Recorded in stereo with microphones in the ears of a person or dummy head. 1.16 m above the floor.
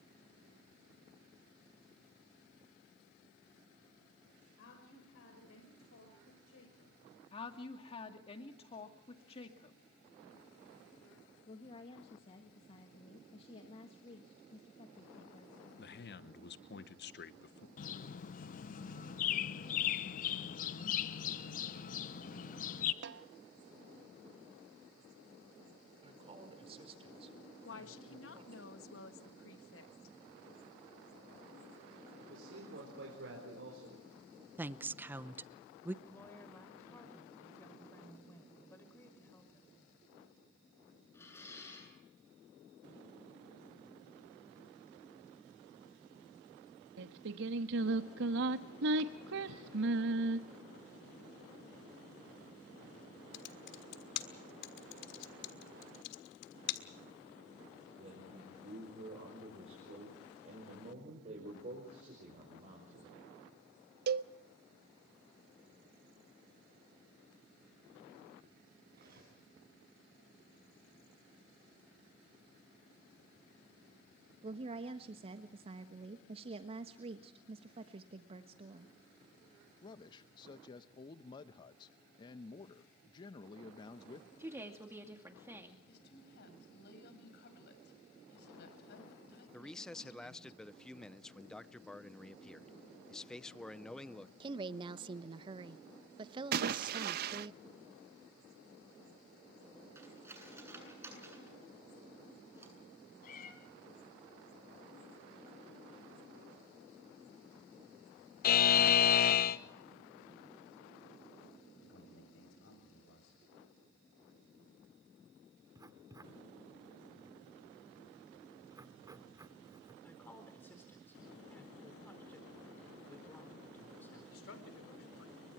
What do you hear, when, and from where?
4.6 s a woman speaking: 75° left (ahead or behind), 5.5 m; by 6.9 s 85° left, 6 m
7.3 s a woman speaking: 35° left (ahead or behind), 2 m
11.5 s a woman speaking: 35° left (ahead or behind), 1.9 m
15.8 s a man speaking: 55° left (ahead or behind), 1.1 m
17.8 s a bird: 40° left (ahead or behind), 0.8 m
23.0 s a snare drum: 75° right (ahead or behind), 1.5 m
26.0 s a woman speaking: 40° right (ahead or behind), 5 m
27.6 s a woman speaking: 75° left (ahead or behind), 1.7 m
32.2 s a man speaking: 80° right, 4.5 m
34.6 s a woman speaking: 15° right (ahead or behind), 0.8 m
36.0 s a woman speaking: 20° left (ahead or behind), 4 m
41.1 s dishes clattering: 15° left (ahead or behind), 9.5 m
47.0 s singing: 60° right (ahead or behind), 1.0 m
53.3 s typing on a keyboard: 70° left (ahead or behind), 1.6 m
58.0 s a man speaking: 35° right (ahead or behind), 5.5 m
64.1 s a cowbell: 65° right (ahead or behind), 0.7 m
68.9 s cutlery clinking: 50° right (ahead or behind), 7 m
74.4 s a woman speaking: 40° right (ahead or behind), 1.2 m
79.8 s a man speaking: 25° left (ahead or behind), 0.6 m
84.4 s a woman speaking: 10° right (ahead or behind), 2.5 m
85.9 s a woman speaking: 65° left (ahead or behind), 7 m
89.5 s a man speaking: 5° left (ahead or behind), 0.6 m
94.4 s a woman speaking: 35° right (ahead or behind), 0.8 m
96.5 s a splash: 65° right (ahead or behind), 0.7 m
100.0 s cutlery clinking: 20° right (ahead or behind), 8 m
103.2 s a cat meowing: 50° left (ahead or behind), 4 m
108.4 s a buzzer: 50° left (ahead or behind), 0.8 m
111.7 s a man speaking: 80° left, 7 m
115.8 s writing: 15° right (ahead or behind), 1.4 m
120.0 s a woman speaking: 20° left (ahead or behind), 4.5 m
124.3 s a man speaking: 85° left, 4 m